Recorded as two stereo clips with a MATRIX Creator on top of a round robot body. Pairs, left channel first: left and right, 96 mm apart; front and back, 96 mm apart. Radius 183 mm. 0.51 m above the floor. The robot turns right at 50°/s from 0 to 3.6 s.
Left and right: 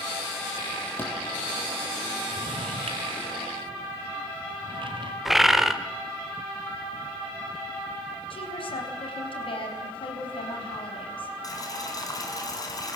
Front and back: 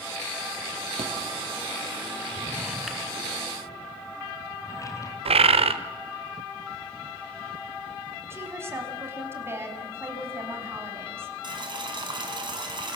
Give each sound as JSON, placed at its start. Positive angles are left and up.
{"t": 1.0, "sound": "a thud", "azimuth_deg": 160, "distance_m": 8.0}
{"t": 2.3, "sound": "a drawer", "azimuth_deg": -120, "distance_m": 2.5}
{"t": 5.2, "sound": "a bird", "azimuth_deg": 180, "distance_m": 1.6}
{"t": 8.3, "sound": "a woman speaking", "azimuth_deg": 115, "distance_m": 5.0}
{"t": 11.4, "sound": "boiling", "azimuth_deg": 140, "distance_m": 4.0}